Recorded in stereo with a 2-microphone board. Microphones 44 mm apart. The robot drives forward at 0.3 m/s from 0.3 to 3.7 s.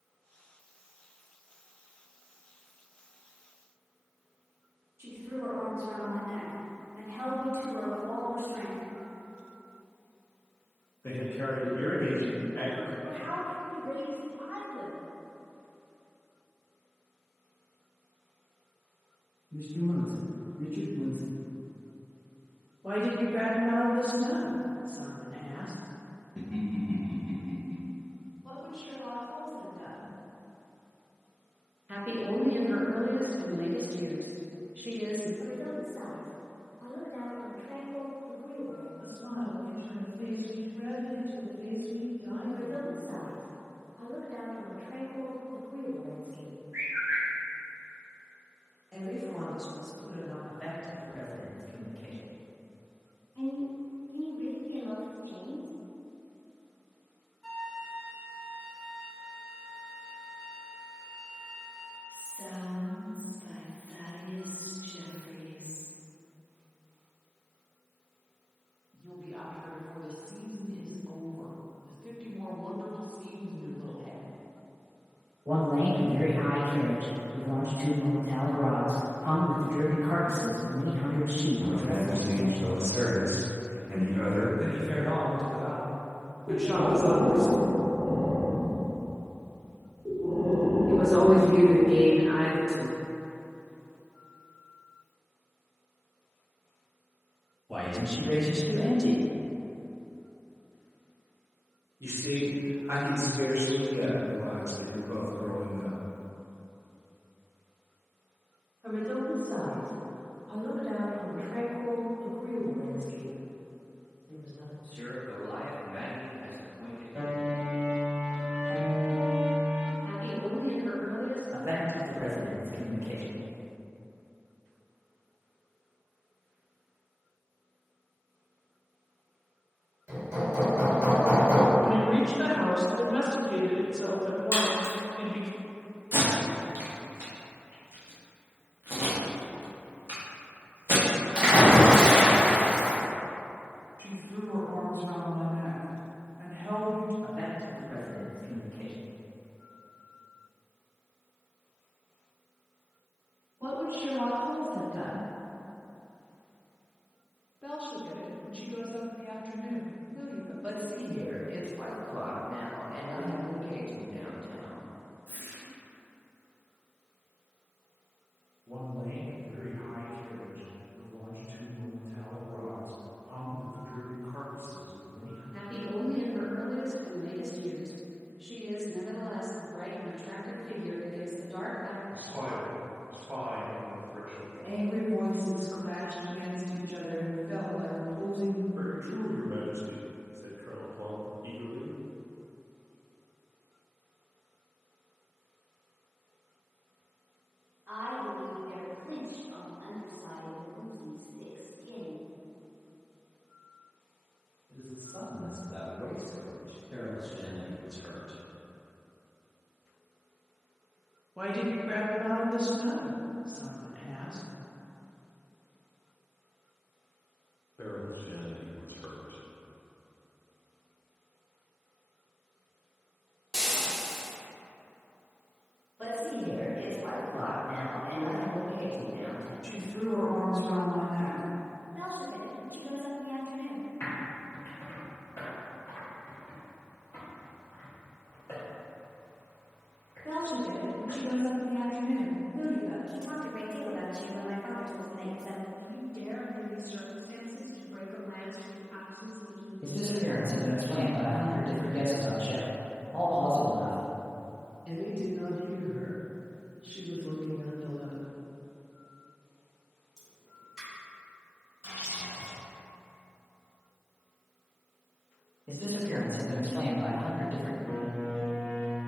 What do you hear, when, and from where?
5.0 s a woman speaking: 70° right (ahead or behind), 1.1 m
11.0 s a man speaking: 75° left (ahead or behind), 1.0 m
13.0 s a woman speaking: 55° right (ahead or behind), 1.8 m
19.5 s a man speaking: 80° right, 1.6 m
22.8 s a woman speaking: 50° right (ahead or behind), 1.5 m
26.4 s laughter: 5° left (ahead or behind), 0.6 m
28.4 s a woman speaking: 5° left (ahead or behind), 1.7 m
31.9 s a woman speaking: 35° right (ahead or behind), 0.6 m
35.4 s a woman speaking: 60° left (ahead or behind), 1.1 m
39.0 s a woman speaking: 65° right (ahead or behind), 1.8 m
42.5 s a woman speaking: 45° right (ahead or behind), 0.9 m
46.7 s a bird: 75° right (ahead or behind), 0.9 m
48.9 s a woman speaking: centre (ahead or behind), 1.2 m
50.5 s a man speaking: 20° left (ahead or behind), 1.4 m
53.4 s a woman speaking: 50° left (ahead or behind), 1.8 m
57.4 s a flute: 15° left (ahead or behind), 0.5 m
62.1 s a woman speaking: 45° right (ahead or behind), 1.7 m
68.9 s a woman speaking: 25° right (ahead or behind), 0.7 m
75.5 s a man speaking: 90° right, 1.6 m
81.6 s a man speaking: 85° right, 1.3 m
84.6 s a man speaking: 10° right (ahead or behind), 0.5 m
86.5 s breathing: 25° right (ahead or behind), 1.1 m
90.9 s a woman speaking: 15° right (ahead or behind), 0.9 m
97.7 s a man speaking: 15° left (ahead or behind), 1.1 m
102.0 s a man speaking: 85° right, 0.9 m
108.8 s a woman speaking: 40° right (ahead or behind), 2.0 m
114.8 s a man speaking: 45° left (ahead or behind), 1.5 m
117.2 s a piano: 55° right (ahead or behind), 1.1 m
120.0 s a woman speaking: 70° left (ahead or behind), 1.3 m
121.5 s a man speaking: 80° right, 1.0 m
130.1 s hammering: 75° right (ahead or behind), 1.3 m
131.8 s a woman speaking: 20° left (ahead or behind), 0.5 m
134.5 s a crack: 65° left (ahead or behind), 1.0 m
136.1 s tape being pulled: 60° right (ahead or behind), 0.7 m
141.3 s a splash: 20° right (ahead or behind), 0.8 m
144.0 s a woman speaking: 45° right (ahead or behind), 0.8 m
147.2 s a man speaking: 35° left (ahead or behind), 1.5 m
153.6 s a woman speaking: 85° right, 1.7 m
157.6 s a woman speaking: 25° left (ahead or behind), 0.6 m
160.6 s a woman speaking: 30° right (ahead or behind), 0.8 m
165.3 s a whoosh: 45° right (ahead or behind), 1.9 m
168.7 s a man speaking: 65° right (ahead or behind), 1.0 m
175.5 s a woman speaking: 15° right (ahead or behind), 0.6 m
182.1 s a man speaking: 40° right (ahead or behind), 0.7 m
184.5 s a woman speaking: 55° left (ahead or behind), 1.0 m
188.7 s a man speaking: 70° right (ahead or behind), 0.6 m
197.9 s a woman speaking: 70° right (ahead or behind), 1.5 m
204.7 s a man speaking: 55° left (ahead or behind), 1.5 m
206.9 s a man speaking: 10° left (ahead or behind), 0.8 m
211.4 s a woman speaking: 20° right (ahead or behind), 0.6 m
217.8 s a man speaking: 50° left (ahead or behind), 0.6 m
223.5 s frying: 10° right (ahead or behind), 0.5 m
226.0 s a woman speaking: 30° right (ahead or behind), 1.6 m
229.6 s a woman speaking: 10° left (ahead or behind), 1.5 m
231.9 s a woman speaking: 40° right (ahead or behind), 0.6 m
234.0 s typing on a keyboard: 65° left (ahead or behind), 1.2 m
240.2 s a woman speaking: 50° left (ahead or behind), 1.8 m
243.1 s a woman speaking: 20° right (ahead or behind), 0.6 m
245.8 s a woman speaking: 70° left (ahead or behind), 1.0 m
249.8 s a man speaking: 40° left (ahead or behind), 0.5 m
254.9 s a woman speaking: 25° right (ahead or behind), 0.7 m
260.2 s a pop: 15° right (ahead or behind), 1.4 m
261.8 s a camera shutter: 80° right, 1.7 m
265.7 s a man speaking: 60° right (ahead or behind), 1.3 m
267.9 s a piano: 30° left (ahead or behind), 0.5 m